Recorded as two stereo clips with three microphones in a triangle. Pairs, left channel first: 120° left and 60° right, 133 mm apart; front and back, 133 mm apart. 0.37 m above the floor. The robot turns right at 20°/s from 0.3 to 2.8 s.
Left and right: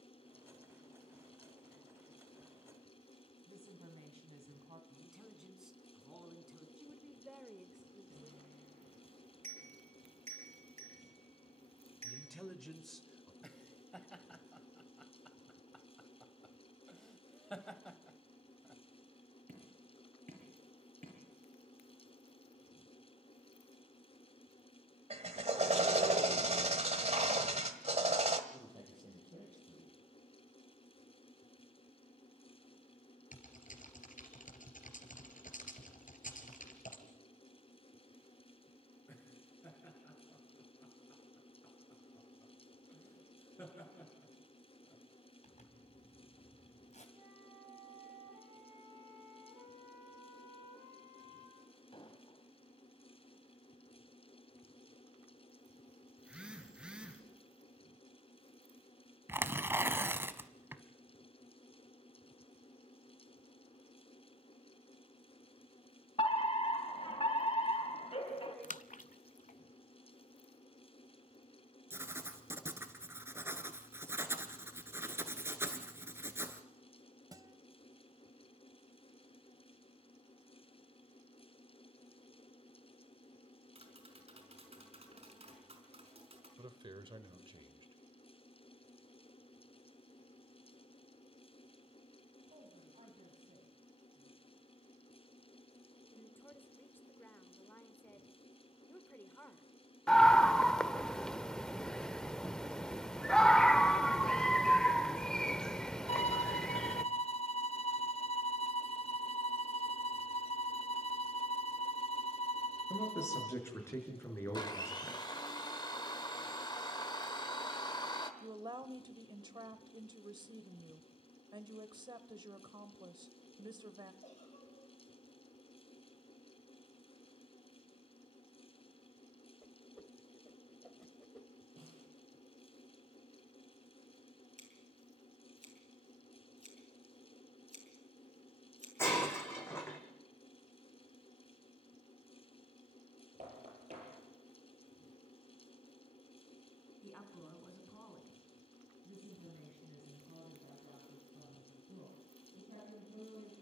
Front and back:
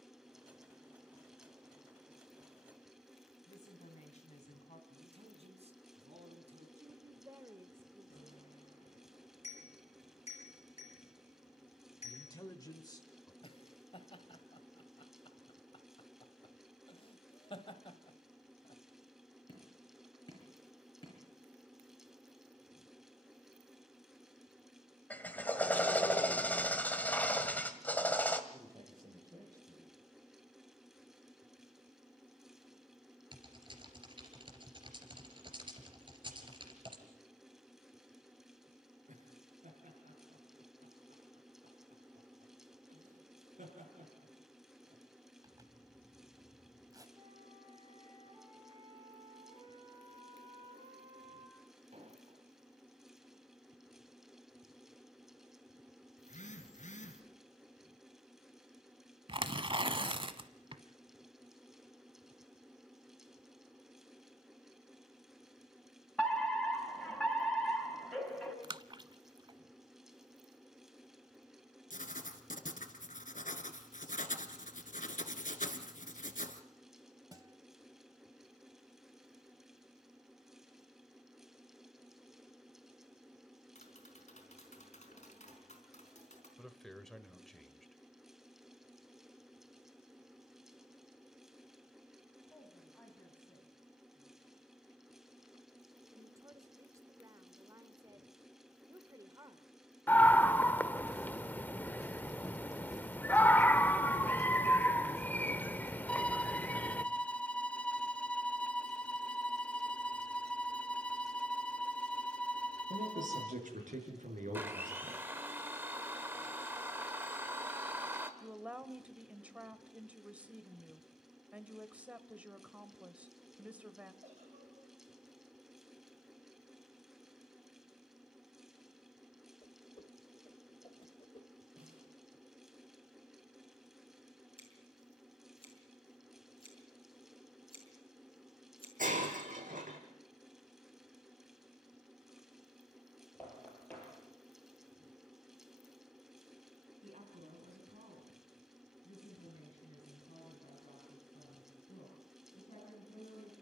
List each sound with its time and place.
3.5 s a woman speaking: 25° right, 3.5 m
4.9 s a man speaking: 145° right, 3 m
6.8 s a woman speaking: 140° right, 1.0 m
8.1 s a bicycle bell: 35° right, 5 m
12.0 s a man speaking: 35° left, 1.2 m
13.4 s laughter: 35° left, 1.9 m
19.5 s hammering: 55° right, 6 m
25.1 s a drill: 75° right, 1.6 m
28.5 s a man speaking: 120° right, 9 m
33.3 s typing on a keyboard: 130° left, 3 m
39.1 s laughter: 170° right, 6.5 m
45.4 s a zipper: 120° left, 2.5 m
47.1 s a flute: 115° right, 5.5 m
51.9 s an explosion: 160° left, 2.5 m
56.2 s a phone buzzing: 20° left, 2.5 m
59.3 s tearing paper: 135° right, 1.0 m
66.2 s a fire alarm: 85° left, 4.5 m
68.6 s a splash: 125° left, 0.5 m
71.9 s writing: 10° left, 1.4 m
77.3 s a guitar: 120° right, 0.9 m
83.8 s tapping: 25° right, 4.5 m
86.6 s a man speaking: 85° right, 1.3 m
92.5 s a woman speaking: 75° right, 3 m
96.1 s a woman speaking: 170° left, 1.0 m
100.1 s a scream: 45° left, 0.8 m
106.1 s a violin: 80° left, 0.5 m
112.9 s a man speaking: 170° right, 6 m
114.5 s a blender: 120° left, 1.6 m
118.4 s a woman speaking: 105° right, 1.3 m
124.2 s a giggle: 150° left, 4.5 m
129.6 s a whoosh: 35° left, 1.7 m
131.8 s a snare drum: 100° right, 7.5 m
134.6 s scissors: 45° right, 5 m
139.0 s breaking glass: 170° right, 3.5 m
143.4 s knocking: 80° right, 7 m
147.0 s a woman speaking: 165° right, 4.5 m
149.1 s a woman speaking: 30° right, 6 m